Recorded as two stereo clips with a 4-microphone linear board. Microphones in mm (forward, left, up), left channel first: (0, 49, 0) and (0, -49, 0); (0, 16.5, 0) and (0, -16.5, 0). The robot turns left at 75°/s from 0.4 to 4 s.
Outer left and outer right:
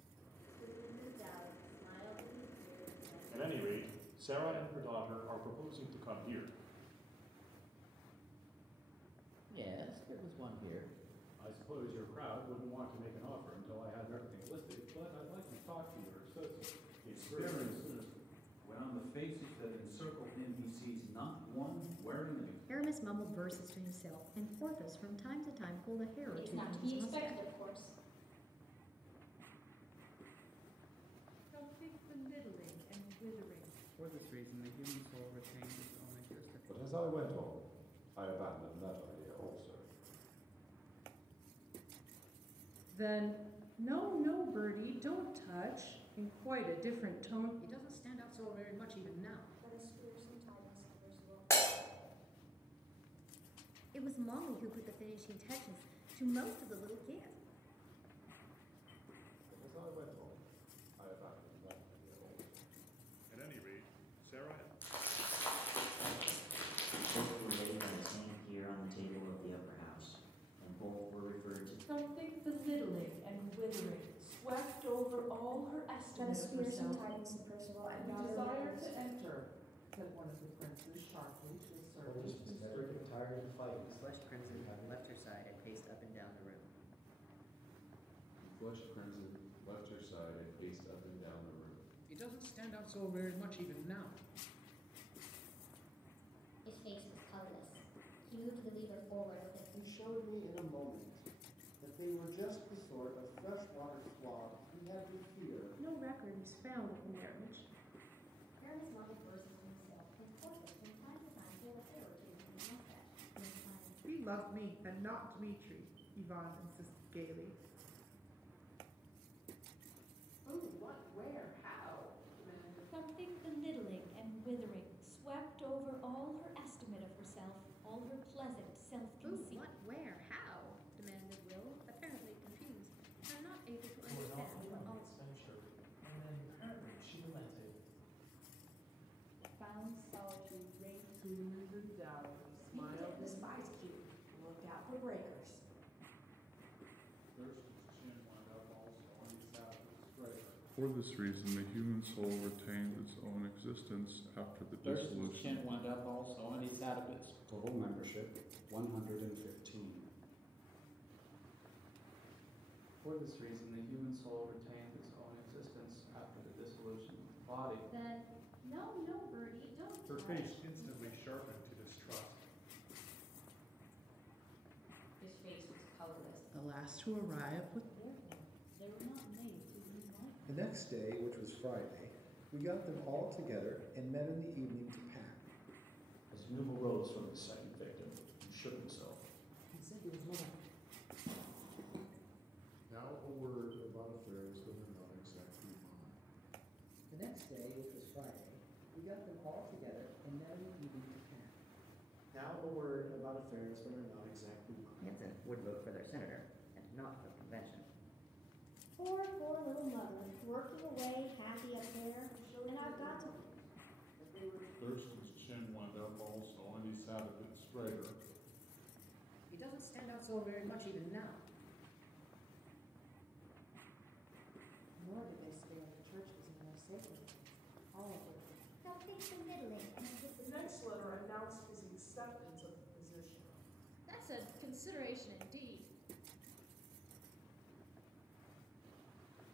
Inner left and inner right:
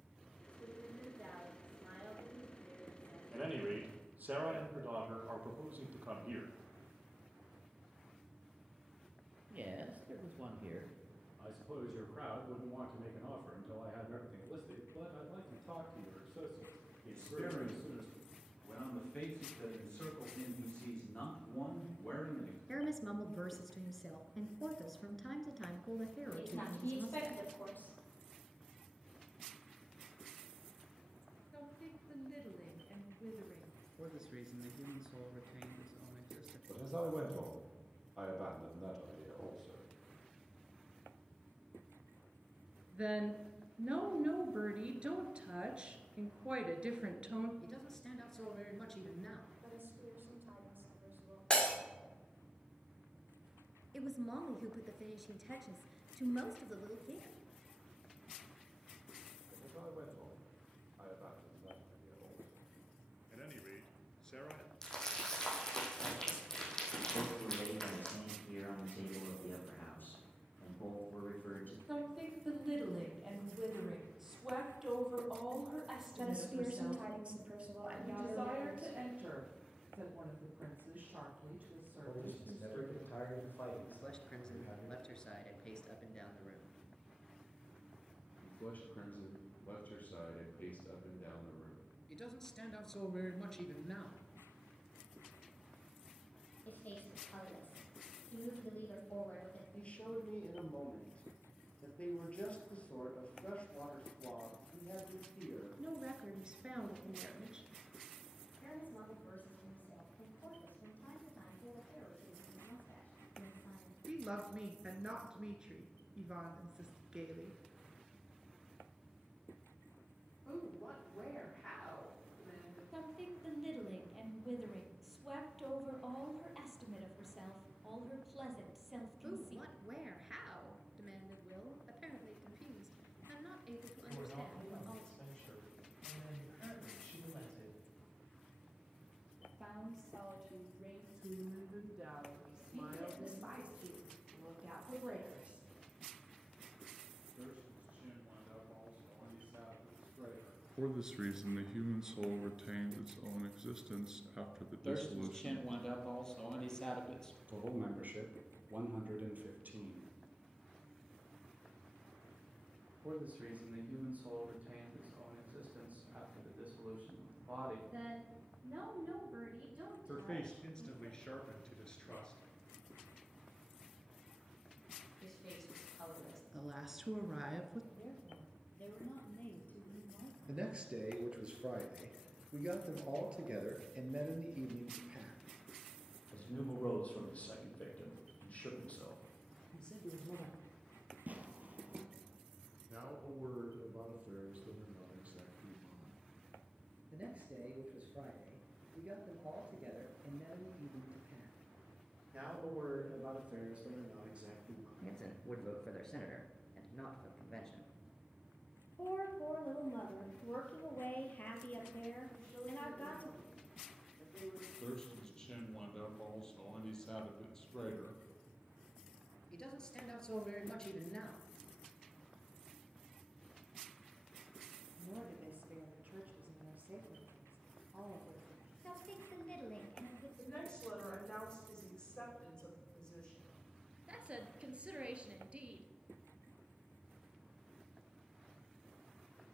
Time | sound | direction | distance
0.5 | a woman speaking | 45° left | 6 m
3.3 | a man speaking | 10° right | 3 m
9.5 | a man speaking | 50° right (ahead or behind) | 1.9 m
11.4 | a man speaking | centre (ahead or behind) | 3.5 m
17.1 | a man speaking | 25° left (ahead or behind) | 5.5 m
22.7 | a woman speaking | centre (ahead or behind) | 1.1 m
26.4 | a woman speaking | 65° left (ahead or behind) | 4.5 m
31.5 | a woman speaking | 20° left (ahead or behind) | 1.5 m
34.0 | a man speaking | 20° right (ahead or behind) | 1.1 m
36.7 | a man speaking | 15° right (ahead or behind) | 2.5 m
42.9 | a woman speaking | 35° right (ahead or behind) | 1.6 m
47.6 | a man speaking | 10° left (ahead or behind) | 1.4 m
49.6 | a woman speaking | 65° right (ahead or behind) | 4 m
51.5 | breaking glass | 25° left (ahead or behind) | 6.5 m
53.9 | a woman speaking | 5° right (ahead or behind) | 1.3 m
59.5 | a man speaking | 65° right (ahead or behind) | 4 m
63.3 | a man speaking | 20° left (ahead or behind) | 1.1 m
64.8 | crumpling | 20° left (ahead or behind) | 3.5 m
67.1 | a man speaking | 65° left (ahead or behind) | 5 m
71.9 | a woman speaking | 10° right (ahead or behind) | 4 m
76.2 | a woman speaking | 35° right (ahead or behind) | 2.5 m
78.0 | a woman speaking | 45° right (ahead or behind) | 3 m
82.0 | a man speaking | 70° left (ahead or behind) | 4.5 m
83.9 | a man speaking | 25° left (ahead or behind) | 1.6 m
88.4 | a man speaking | 55° left (ahead or behind) | 2 m
92.1 | a man speaking | 10° left (ahead or behind) | 1.4 m
96.7 | a woman speaking | 55° left (ahead or behind) | 4 m
99.7 | a man speaking | 40° left (ahead or behind) | 2.5 m
105.8 | a woman speaking | 25° right (ahead or behind) | 1.4 m
108.6 | a woman speaking | 60° left (ahead or behind) | 5 m
114.1 | a woman speaking | 25° right (ahead or behind) | 1.2 m
120.5 | a woman speaking | 25° left (ahead or behind) | 6.5 m
122.9 | a woman speaking | centre (ahead or behind) | 2.5 m
129.2 | a woman speaking | 10° right (ahead or behind) | 1.4 m
134.1 | a woman speaking | 25° left (ahead or behind) | 7 m
139.4 | a woman speaking | 20° right (ahead or behind) | 1.9 m
141.1 | a woman speaking | 35° right (ahead or behind) | 3 m
142.4 | a woman speaking | 35° right (ahead or behind) | 4.5 m
147.3 | a man speaking | 45° right (ahead or behind) | 3.5 m
150.8 | a man speaking | 20° right (ahead or behind) | 1.1 m
154.8 | a man speaking | 15° left (ahead or behind) | 2.5 m
157.5 | a man speaking | 50° right (ahead or behind) | 2.5 m
163.0 | a man speaking | 45° right (ahead or behind) | 4.5 m
167.9 | a woman speaking | 35° right (ahead or behind) | 4.5 m
170.1 | a man speaking | 25° left (ahead or behind) | 1.5 m
175.2 | a woman speaking | 15° left (ahead or behind) | 5 m
176.5 | a woman speaking | 10° right (ahead or behind) | 1.2 m
177.9 | a woman speaking | 55° left (ahead or behind) | 2.0 m
180.5 | a man speaking | 30° right (ahead or behind) | 2 m
186.3 | a man speaking | 40° left (ahead or behind) | 3.5 m
189.7 | a man speaking | 25° left (ahead or behind) | 1.7 m
191.3 | tearing paper | 50° right (ahead or behind) | 1.6 m
192.9 | a man speaking | 40° right (ahead or behind) | 4 m
197.1 | a man speaking | 40° right (ahead or behind) | 1.8 m
202.3 | a man speaking | 35° right (ahead or behind) | 4.5 m
205.0 | a man speaking | 20° left (ahead or behind) | 1.4 m
209.0 | a woman speaking | 50° left (ahead or behind) | 2 m
212.3 | a man speaking | 25° left (ahead or behind) | 6.5 m
214.8 | a man speaking | 20° left (ahead or behind) | 2.5 m
219.5 | a man speaking | 25° left (ahead or behind) | 2 m
225.0 | a woman speaking | 50° right (ahead or behind) | 2 m
228.8 | a woman speaking | 30° left (ahead or behind) | 2.5 m
230.4 | a woman speaking | 30° left (ahead or behind) | 7 m
234.1 | a woman speaking | 35° right (ahead or behind) | 1.5 m